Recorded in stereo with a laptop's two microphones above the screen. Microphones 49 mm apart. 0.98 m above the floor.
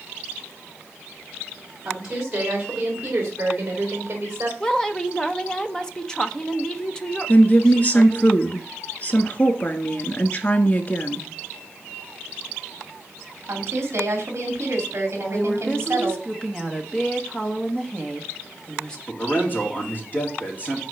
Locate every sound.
1.9 s a woman speaking: 15° right (ahead or behind), 3.5 m; by 4.5 s 40° right (ahead or behind), 3.5 m
4.6 s a woman speaking: 15° left (ahead or behind), 0.6 m
7.3 s a woman speaking: 40° left (ahead or behind), 1.8 m
13.5 s a woman speaking: 55° right (ahead or behind), 2.5 m
15.2 s a woman speaking: 15° left (ahead or behind), 1.1 m
19.1 s a man speaking: 40° left (ahead or behind), 2.5 m